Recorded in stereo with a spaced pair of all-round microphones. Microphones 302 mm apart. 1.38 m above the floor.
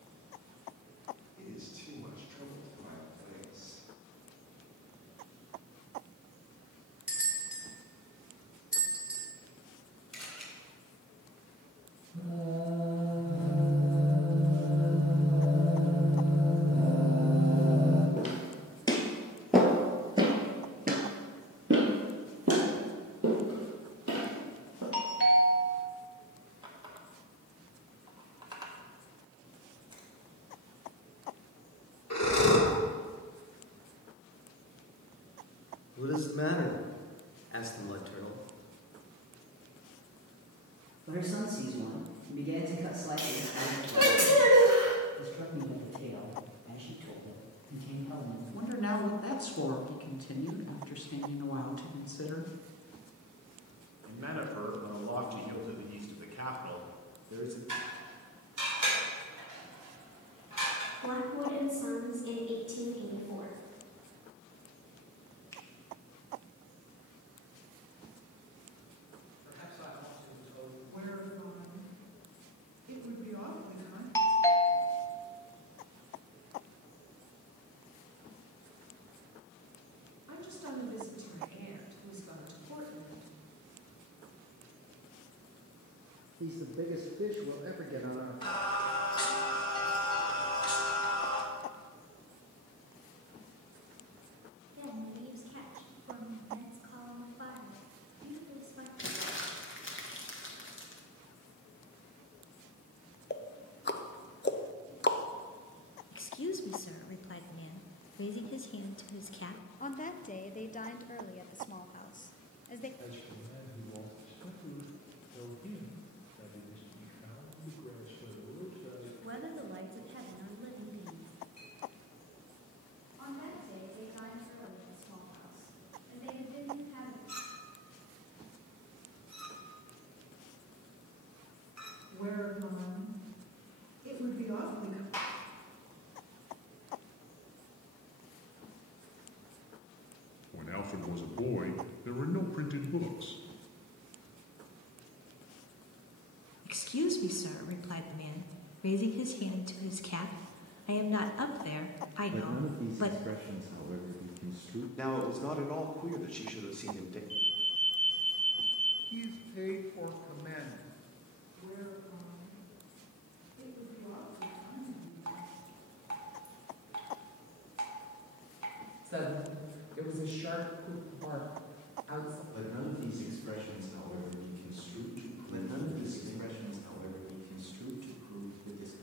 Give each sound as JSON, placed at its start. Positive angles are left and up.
{"t": 1.4, "sound": "a man speaking", "side_deg": -25, "distance_m": 3.0}
{"t": 7.1, "sound": "a bell", "side_deg": -5, "distance_m": 2.5}
{"t": 10.1, "sound": "a camera shutter", "side_deg": 0, "distance_m": 3.0}
{"t": 12.1, "sound": "singing", "side_deg": -60, "distance_m": 4.0}
{"t": 18.2, "sound": "footsteps", "side_deg": 25, "distance_m": 1.7}
{"t": 24.9, "sound": "a doorbell", "side_deg": 45, "distance_m": 1.7}
{"t": 26.6, "sound": "a running tap", "side_deg": -15, "distance_m": 1.3}
{"t": 32.1, "sound": "breathing", "side_deg": 55, "distance_m": 1.6}
{"t": 36.0, "sound": "a man speaking", "side_deg": 45, "distance_m": 1.1}
{"t": 41.1, "sound": "a man speaking", "side_deg": -35, "distance_m": 1.6}
{"t": 43.2, "sound": "a sneeze", "side_deg": -75, "distance_m": 1.9}
{"t": 45.2, "sound": "a man speaking", "side_deg": -80, "distance_m": 3.5}
{"t": 48.5, "sound": "a woman speaking", "side_deg": 45, "distance_m": 1.1}
{"t": 54.1, "sound": "a man speaking", "side_deg": -55, "distance_m": 1.4}
{"t": 57.7, "sound": "dishes clattering", "side_deg": -75, "distance_m": 2.5}
{"t": 61.0, "sound": "a woman speaking", "side_deg": -75, "distance_m": 2.5}
{"t": 65.5, "sound": "a finger snap", "side_deg": 10, "distance_m": 0.8}
{"t": 69.4, "sound": "a man speaking", "side_deg": -60, "distance_m": 3.5}
{"t": 70.8, "sound": "a woman speaking", "side_deg": -60, "distance_m": 1.9}
{"t": 74.2, "sound": "a doorbell", "side_deg": 10, "distance_m": 0.7}
{"t": 80.3, "sound": "a woman speaking", "side_deg": -65, "distance_m": 2.0}
{"t": 86.4, "sound": "a man speaking", "side_deg": -50, "distance_m": 0.7}
{"t": 88.4, "sound": "singing", "side_deg": 15, "distance_m": 1.4}
{"t": 94.8, "sound": "a woman speaking", "side_deg": -45, "distance_m": 2.0}
{"t": 99.0, "sound": "crumpling", "side_deg": 40, "distance_m": 1.2}
{"t": 103.3, "sound": "ticking", "side_deg": 35, "distance_m": 0.5}
{"t": 106.1, "sound": "a woman speaking", "side_deg": 40, "distance_m": 0.6}
{"t": 109.8, "sound": "a woman speaking", "side_deg": 25, "distance_m": 0.5}
{"t": 113.0, "sound": "a man speaking", "side_deg": 20, "distance_m": 1.3}
{"t": 119.2, "sound": "a woman speaking", "side_deg": -40, "distance_m": 1.0}
{"t": 121.6, "sound": "a clink", "side_deg": -80, "distance_m": 3.5}
{"t": 123.2, "sound": "a woman speaking", "side_deg": -85, "distance_m": 4.0}
{"t": 127.3, "sound": "a clink", "side_deg": -60, "distance_m": 1.0}
{"t": 132.1, "sound": "a woman speaking", "side_deg": -60, "distance_m": 3.0}
{"t": 135.1, "sound": "a gunshot", "side_deg": 10, "distance_m": 1.9}
{"t": 140.5, "sound": "a man speaking", "side_deg": 40, "distance_m": 0.9}
{"t": 146.7, "sound": "a woman speaking", "side_deg": 55, "distance_m": 0.8}
{"t": 152.3, "sound": "a man speaking", "side_deg": -35, "distance_m": 0.7}
{"t": 155.0, "sound": "a man speaking", "side_deg": 5, "distance_m": 1.3}
{"t": 157.3, "sound": "an alarm", "side_deg": 40, "distance_m": 1.1}
{"t": 159.1, "sound": "a man speaking", "side_deg": 30, "distance_m": 0.9}
{"t": 161.5, "sound": "a woman speaking", "side_deg": -85, "distance_m": 4.0}
{"t": 164.4, "sound": "dripping", "side_deg": -65, "distance_m": 1.1}
{"t": 169.1, "sound": "a woman speaking", "side_deg": -40, "distance_m": 2.5}
{"t": 172.5, "sound": "a man speaking", "side_deg": -65, "distance_m": 4.5}
{"t": 175.5, "sound": "a man speaking", "side_deg": -75, "distance_m": 1.9}